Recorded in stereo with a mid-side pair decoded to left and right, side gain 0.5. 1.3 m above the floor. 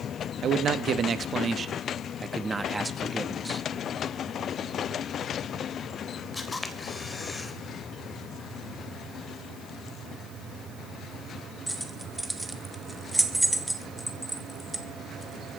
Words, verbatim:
I would not give an explanation. I could not ask forgiveness.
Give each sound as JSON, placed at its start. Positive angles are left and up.
{"t": 0.4, "sound": "a man speaking", "azimuth_deg": -55, "distance_m": 1.9}
{"t": 6.3, "sound": "a camera shutter", "azimuth_deg": 25, "distance_m": 3.5}
{"t": 11.7, "sound": "keys jangling", "azimuth_deg": -10, "distance_m": 2.5}